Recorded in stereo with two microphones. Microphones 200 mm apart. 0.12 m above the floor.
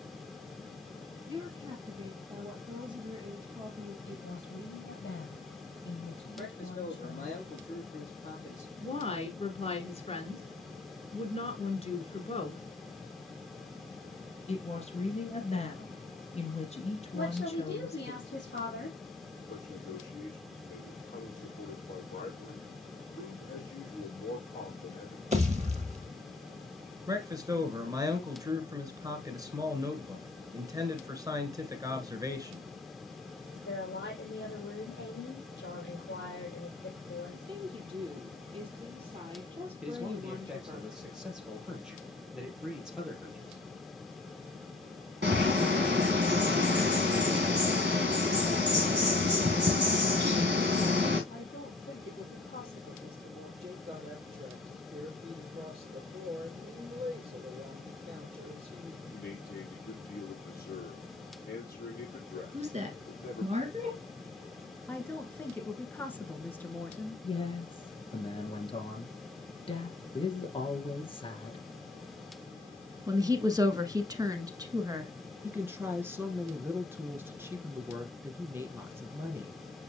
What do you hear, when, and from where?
1.3 s a woman speaking: 20° right (ahead or behind), 3 m
4.1 s a woman speaking: 65° left (ahead or behind), 3.5 m
6.4 s a man speaking: 35° left (ahead or behind), 6 m
8.8 s a woman speaking: 30° left (ahead or behind), 1.4 m
14.5 s a woman speaking: 35° left (ahead or behind), 1.3 m
17.1 s a woman speaking: 60° left (ahead or behind), 4.5 m
19.5 s a man speaking: 40° left (ahead or behind), 6 m
25.3 s a pop: 35° right (ahead or behind), 1.4 m
27.1 s a man speaking: 20° right (ahead or behind), 1.8 m
33.5 s a woman speaking: 65° left (ahead or behind), 4.5 m
37.3 s a woman speaking: 25° right (ahead or behind), 3.5 m
39.8 s a man speaking: 5° right (ahead or behind), 3.5 m
45.2 s a bird: 60° right (ahead or behind), 2.5 m
51.3 s a woman speaking: 50° left (ahead or behind), 5.5 m
53.6 s a woman speaking: 30° right (ahead or behind), 4 m
59.1 s a man speaking: 45° left (ahead or behind), 5 m
62.5 s a woman speaking: 35° right (ahead or behind), 1.6 m
64.9 s a woman speaking: 10° left (ahead or behind), 1.3 m
67.2 s a man speaking: 25° left (ahead or behind), 1.8 m
73.1 s a woman speaking: 20° right (ahead or behind), 1.1 m
75.4 s a woman speaking: 10° right (ahead or behind), 1.3 m